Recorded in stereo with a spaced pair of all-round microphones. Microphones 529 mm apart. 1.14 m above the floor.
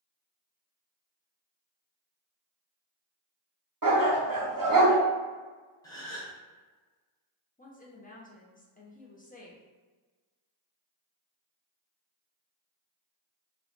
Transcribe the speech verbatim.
once in the mountains, and he was safe.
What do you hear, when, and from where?
3.8 s a dog barking: 40° right (ahead or behind), 0.6 m
5.8 s a gasp: 5° left (ahead or behind), 0.9 m
7.6 s a woman speaking: 15° left (ahead or behind), 0.6 m